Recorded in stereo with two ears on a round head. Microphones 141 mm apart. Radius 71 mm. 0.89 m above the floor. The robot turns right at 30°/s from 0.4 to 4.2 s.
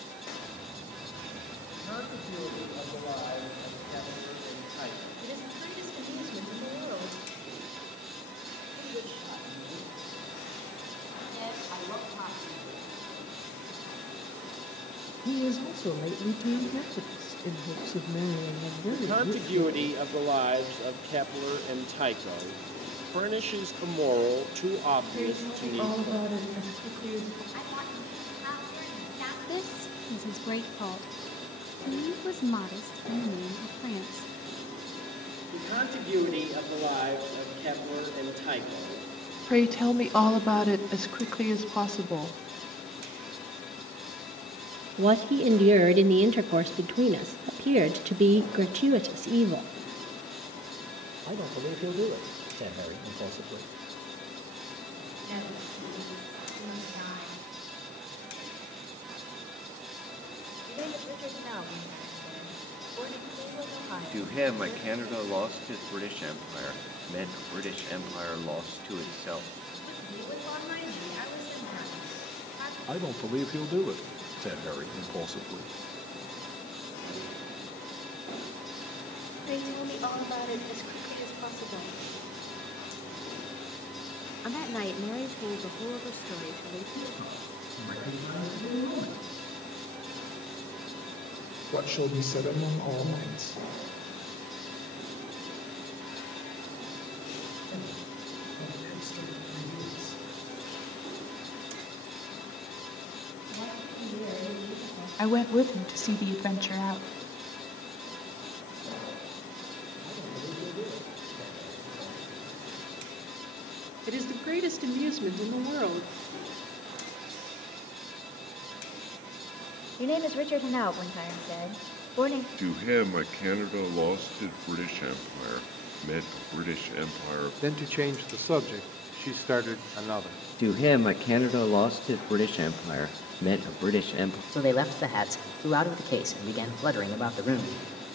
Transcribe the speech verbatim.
Not the feeling of the lives of Kepler and Tycho. It is the greatest amusement in the world. Pretty good shot, isn't it? Yes, I love hockey. He is also lately playing Exodus in hopes of marrying a very The contiguity of the lives of Kepler and Tycho furnishes a moral too obvious to need. All about it as quickly as I thought you came out here and got this was his great fault. He was modest in the name of France. The contiguity of the lives of Kepler and Tycho. Pray tell me all about it as quickly as possible. What he endured in the intercourse between us appeared to be gratuitous evil. I don't believe he'll do it, said Harry impulsively. Never. He must die. Your name is Richard Malcolm, born in Cleveland, Ohio. To him, a Canada lost to the British Empire meant a British Empire lost to itself. He was born my G. I was in Paris. I don't believe he'll do it, said Harry impulsively. Pray tell me all about it as quickly as possible. On that night, Mary told the whole of her story to Lady Pitchford. What shall be said among all knights? I went with him to see the adventure out. It is the greatest amusement in the world. Your name is Richard Hinault, Blentyre said. Born in... To him, a Canada lost to the British Empire meant a British Empire. Then to change the subject, she started another. To him, a Canada lost to the British Empire meant a British Empire. So they left the hats, flew out of the case, and began fluttering about the room.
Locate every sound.
1.7 s a man speaking: straight ahead, 4 m; by 5.1 s 75° left, 4 m
5.2 s a woman speaking: 35° right (ahead or behind), 4 m
8.8 s a man speaking: 30° right (ahead or behind), 3.5 m
11.3 s a woman speaking: 10° left (ahead or behind), 7 m
15.2 s a woman speaking: 25° left (ahead or behind), 0.9 m
18.9 s a man speaking: 45° right (ahead or behind), 0.6 m
25.1 s a woman speaking: 5° right (ahead or behind), 4 m
27.5 s a woman speaking: 55° left (ahead or behind), 6 m
29.5 s a woman speaking: 25° left (ahead or behind), 0.6 m
35.5 s a man speaking: 40° right (ahead or behind), 3 m
39.5 s a woman speaking: 5° left (ahead or behind), 1.0 m
45.0 s a woman speaking: 50° right (ahead or behind), 0.7 m
51.2 s a man speaking: 45° right (ahead or behind), 1.0 m
55.2 s a woman speaking: 50° right (ahead or behind), 4.5 m
60.7 s a woman speaking: 5° right (ahead or behind), 3 m
64.1 s a man speaking: 10° right (ahead or behind), 1.4 m
69.8 s a woman speaking: 50° left (ahead or behind), 5.5 m
72.9 s a man speaking: 5° right (ahead or behind), 1.0 m
79.5 s a woman speaking: 55° left (ahead or behind), 3 m
84.4 s a woman speaking: 10° left (ahead or behind), 0.7 m
87.0 s a man speaking: 65° left (ahead or behind), 9.5 m
91.7 s a woman speaking: 60° left (ahead or behind), 2.5 m
97.7 s a man speaking: 75° left (ahead or behind), 5 m
103.5 s a woman speaking: 45° left (ahead or behind), 5.5 m
105.2 s a woman speaking: 25° left (ahead or behind), 1.3 m
110.0 s a man speaking: 5° left (ahead or behind), 4 m
114.1 s a woman speaking: 60° right (ahead or behind), 1.9 m
120.0 s a woman speaking: 30° left (ahead or behind), 1.2 m
122.6 s a man speaking: 60° right (ahead or behind), 0.7 m
127.6 s a man speaking: 15° right (ahead or behind), 0.7 m
130.6 s a man speaking: 35° left (ahead or behind), 0.7 m
134.5 s a man speaking: 20° left (ahead or behind), 1.4 m